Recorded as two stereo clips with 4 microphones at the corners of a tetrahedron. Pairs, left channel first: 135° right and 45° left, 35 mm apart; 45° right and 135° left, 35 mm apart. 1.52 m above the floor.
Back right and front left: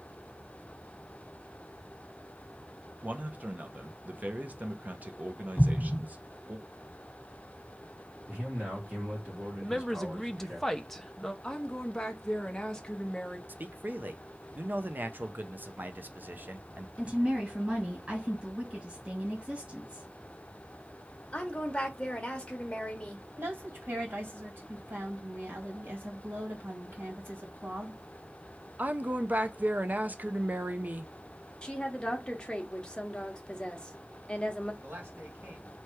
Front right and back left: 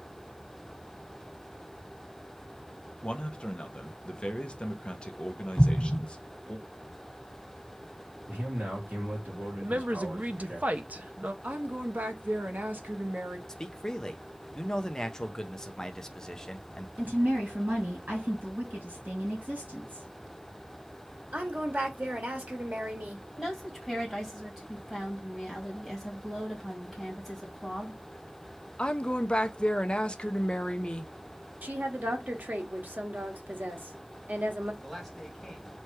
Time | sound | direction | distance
3.0 | a man speaking | 10° left | 0.8 m
5.6 | an explosion | 105° right | 1.3 m
8.3 | a man speaking | 90° left | 1.8 m
9.6 | a woman speaking | 145° left | 0.5 m
11.4 | a woman speaking | 155° left | 0.8 m
13.5 | a man speaking | 25° left | 0.6 m
17.0 | a woman speaking | 110° left | 2.5 m
21.3 | a woman speaking | 160° left | 1.2 m
23.4 | a woman speaking | 45° left | 2.5 m
28.8 | a woman speaking | 15° left | 0.6 m
31.6 | a woman speaking | 160° left | 1.1 m
34.8 | a man speaking | 45° left | 2.5 m